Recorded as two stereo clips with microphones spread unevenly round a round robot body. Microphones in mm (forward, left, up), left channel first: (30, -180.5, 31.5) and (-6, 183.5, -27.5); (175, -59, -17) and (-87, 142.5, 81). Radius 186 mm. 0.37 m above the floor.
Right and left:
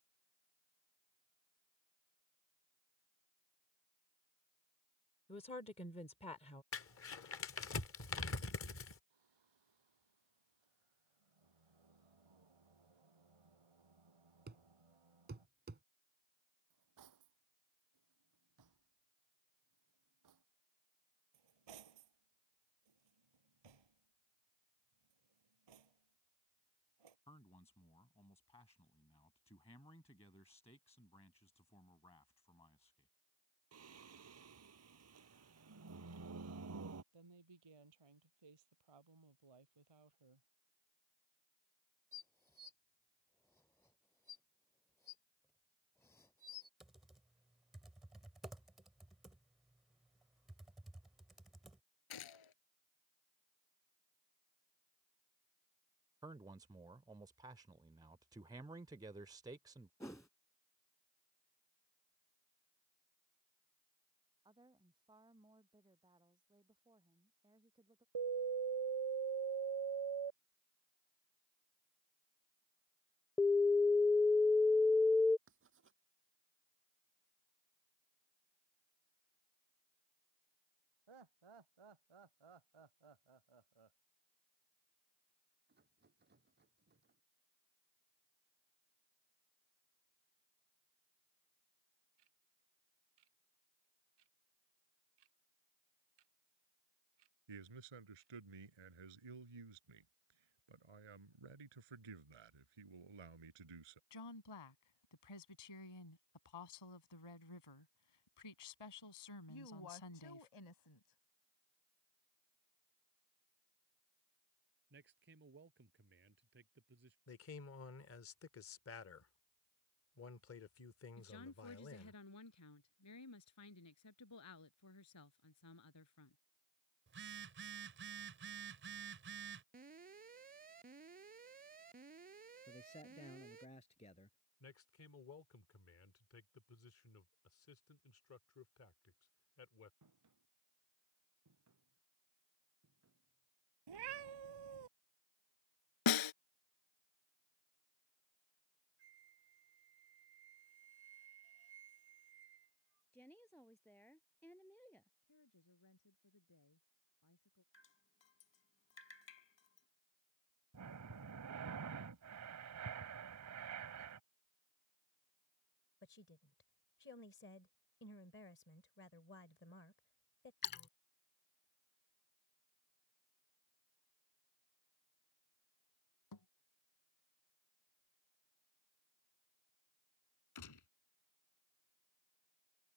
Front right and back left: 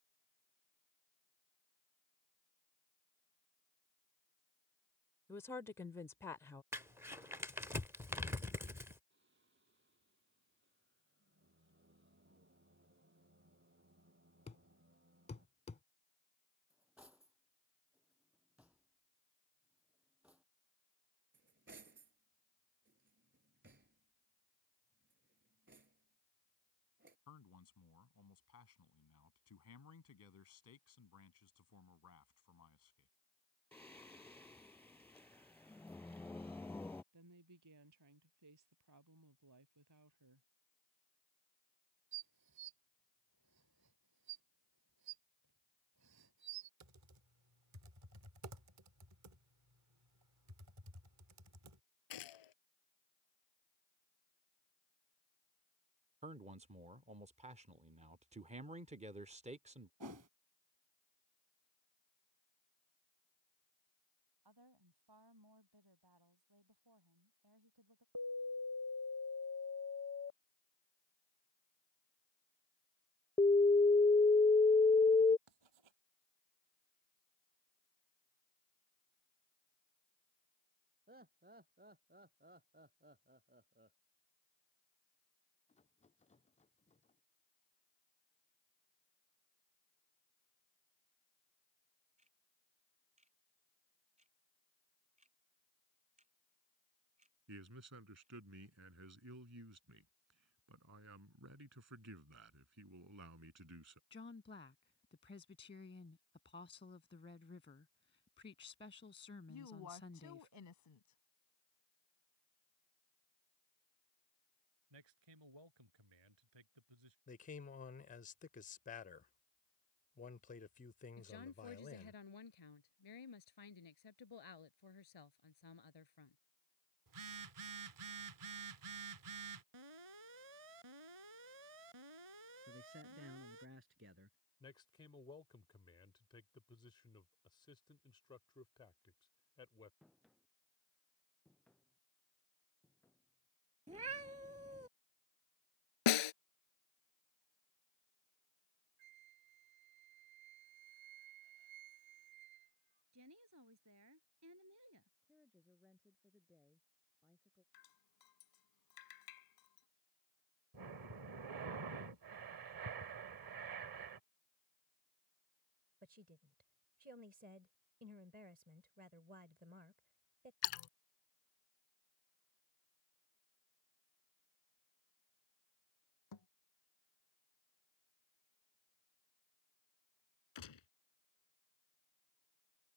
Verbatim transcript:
It was hard to convince Pat how. Turned once more, almost passionately now, to hammering together stakes and branches to form a raft for my escape. Then they began trying to face the problem of life without her. Turned once more, almost passionately now, to hammering together stakes and other and far more bitter battles lay before him ere he could look at He has misunderstood me and has ill-used me, but I am ready to forgive that if he will allow me to do so. John Black, the Presbyterian apostle of the Red River, preached special sermons you on Sunday. You are too innocent. Next came a welcome command to take the position. They came on as thick as spatter. One played a few things on the violin. If John forges ahead on one count, Mary must find an acceptable outlet for herself on some other front. So they sat down on the grass together. Next came a welcome command to take the position of assistant instructor of tactics at West. Jenny is always there, and Amelia. Carriages are rented for the day. Bicycle. But she didn't. She only said, in her embarrassment, rather wide of the mark, that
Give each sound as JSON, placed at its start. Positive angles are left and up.
{"t": 5.3, "sound": "a woman speaking", "azimuth_deg": -10}
{"t": 6.7, "sound": "crumpling", "azimuth_deg": -110}
{"t": 9.1, "sound": "singing", "azimuth_deg": 90}
{"t": 14.5, "sound": "a thud", "azimuth_deg": 30}
{"t": 16.7, "sound": "cutlery clinking", "azimuth_deg": 55}
{"t": 21.3, "sound": "cutlery clinking", "azimuth_deg": 85}
{"t": 27.3, "sound": "a man speaking", "azimuth_deg": -10}
{"t": 33.7, "sound": "singing", "azimuth_deg": 45}
{"t": 37.1, "sound": "a woman speaking", "azimuth_deg": 110}
{"t": 42.1, "sound": "dishes clattering", "azimuth_deg": -165}
{"t": 46.8, "sound": "typing on a keyboard", "azimuth_deg": 175}
{"t": 52.1, "sound": "a gunshot", "azimuth_deg": -55}
{"t": 56.2, "sound": "a man speaking", "azimuth_deg": 60}
{"t": 60.0, "sound": "a whoosh", "azimuth_deg": -165}
{"t": 64.5, "sound": "a woman speaking", "azimuth_deg": 175}
{"t": 68.2, "sound": "an alarm", "azimuth_deg": 115}
{"t": 73.4, "sound": "an alarm", "azimuth_deg": 5}
{"t": 75.5, "sound": "writing", "azimuth_deg": 155}
{"t": 81.1, "sound": "laughter", "azimuth_deg": 80}
{"t": 85.7, "sound": "a rattle", "azimuth_deg": 35}
{"t": 92.2, "sound": "ticking", "azimuth_deg": 75}
{"t": 97.5, "sound": "a man speaking", "azimuth_deg": 100}
{"t": 104.1, "sound": "a woman speaking", "azimuth_deg": -105}
{"t": 109.5, "sound": "a woman speaking", "azimuth_deg": -50}
{"t": 114.9, "sound": "a man speaking", "azimuth_deg": 155}
{"t": 117.3, "sound": "a man speaking", "azimuth_deg": -45}
{"t": 121.2, "sound": "a woman speaking", "azimuth_deg": -40}
{"t": 127.1, "sound": "a phone buzzing", "azimuth_deg": 130}
{"t": 129.7, "sound": "an alarm", "azimuth_deg": 160}
{"t": 132.7, "sound": "a man speaking", "azimuth_deg": -155}
{"t": 134.6, "sound": "a man speaking", "azimuth_deg": -60}
{"t": 140.0, "sound": "footsteps", "azimuth_deg": 55}
{"t": 143.9, "sound": "a cat meowing", "azimuth_deg": 75}
{"t": 146.1, "sound": "a snare drum", "azimuth_deg": -55}
{"t": 149.0, "sound": "a flute", "azimuth_deg": 120}
{"t": 153.1, "sound": "a woman speaking", "azimuth_deg": -170}
{"t": 155.2, "sound": "a woman speaking", "azimuth_deg": -130}
{"t": 157.7, "sound": "dripping", "azimuth_deg": -25}
{"t": 160.7, "sound": "breathing", "azimuth_deg": 125}
{"t": 166.0, "sound": "a woman speaking", "azimuth_deg": -145}
{"t": 170.6, "sound": "a splash", "azimuth_deg": -25}
{"t": 176.3, "sound": "a thud", "azimuth_deg": -50}
{"t": 180.6, "sound": "a gunshot", "azimuth_deg": -45}